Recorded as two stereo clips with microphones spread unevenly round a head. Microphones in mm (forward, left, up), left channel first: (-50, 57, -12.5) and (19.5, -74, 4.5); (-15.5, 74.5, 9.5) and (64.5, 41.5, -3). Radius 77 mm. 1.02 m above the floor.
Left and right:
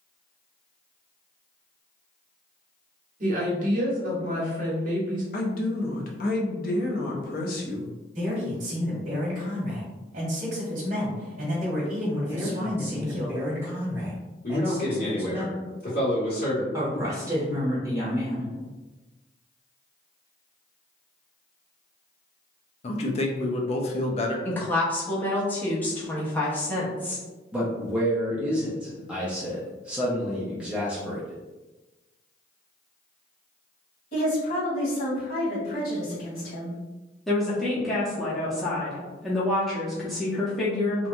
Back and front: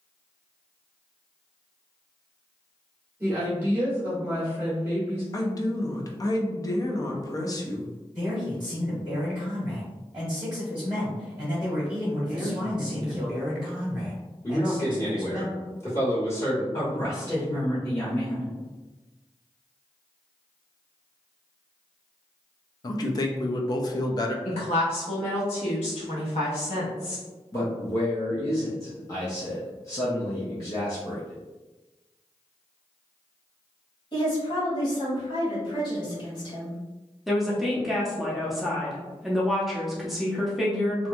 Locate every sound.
3.2 s a woman speaking: 75° right, 1.0 m
5.3 s a woman speaking: 110° left, 0.7 m
8.2 s a man speaking: 90° right, 1.1 m
12.3 s a man speaking: 10° left, 0.8 m
14.4 s a man speaking: 100° left, 1.4 m
16.7 s a woman speaking: 130° right, 1.2 m
22.8 s a man speaking: 125° left, 0.5 m
24.4 s a woman speaking: 165° right, 1.0 m
27.5 s a man speaking: 150° right, 0.7 m
34.1 s a woman speaking: 125° left, 1.9 m
37.3 s a woman speaking: 45° left, 0.7 m